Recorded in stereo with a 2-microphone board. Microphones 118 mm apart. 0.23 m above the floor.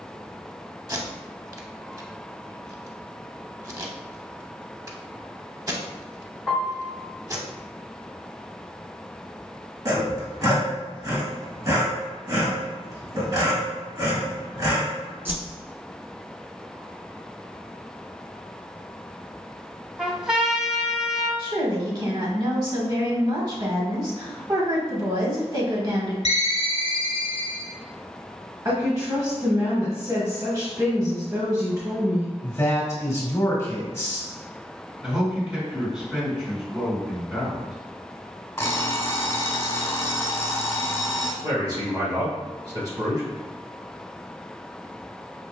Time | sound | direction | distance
0.9 | tape being pulled | 30° right (ahead or behind) | 0.6 m
6.5 | a piano | 10° right (ahead or behind) | 1.6 m
9.8 | sawing | 35° right (ahead or behind) | 1.9 m
15.2 | a whoosh | 20° right (ahead or behind) | 0.8 m
20.0 | a trumpet | 5° right (ahead or behind) | 1.1 m
21.4 | a woman speaking | 40° right (ahead or behind) | 1.3 m
26.2 | a ringtone | 60° left (ahead or behind) | 0.7 m
28.6 | a woman speaking | 30° right (ahead or behind) | 1.2 m
32.4 | a man speaking | 25° left (ahead or behind) | 1.2 m
35.0 | a man speaking | 5° right (ahead or behind) | 1.7 m
38.6 | an alarm clock | 25° left (ahead or behind) | 0.8 m
41.4 | a man speaking | 35° right (ahead or behind) | 1.4 m